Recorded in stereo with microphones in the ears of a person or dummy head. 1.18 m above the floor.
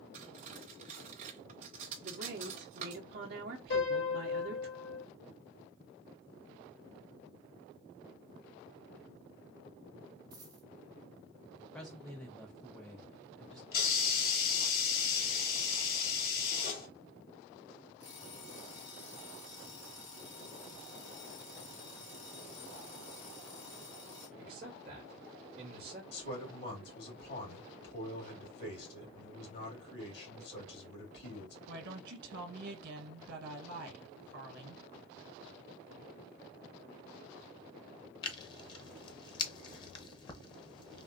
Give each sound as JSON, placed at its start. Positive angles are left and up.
{"t": 0.1, "sound": "cutlery clinking", "side_deg": -40, "distance_m": 0.7}
{"t": 2.0, "sound": "a woman speaking", "side_deg": -45, "distance_m": 0.7}
{"t": 3.7, "sound": "a piano", "side_deg": 75, "distance_m": 2.5}
{"t": 10.3, "sound": "a dropped coin", "side_deg": -15, "distance_m": 0.8}
{"t": 11.7, "sound": "a man speaking", "side_deg": 10, "distance_m": 0.9}
{"t": 13.7, "sound": "a hiss", "side_deg": 60, "distance_m": 1.5}
{"t": 18.0, "sound": "an alarm clock", "side_deg": 50, "distance_m": 1.0}
{"t": 24.4, "sound": "a man speaking", "side_deg": -25, "distance_m": 0.9}
{"t": 26.1, "sound": "a man speaking", "side_deg": 70, "distance_m": 1.9}
{"t": 31.7, "sound": "a woman speaking", "side_deg": -60, "distance_m": 1.1}
{"t": 38.2, "sound": "tearing paper", "side_deg": 30, "distance_m": 0.7}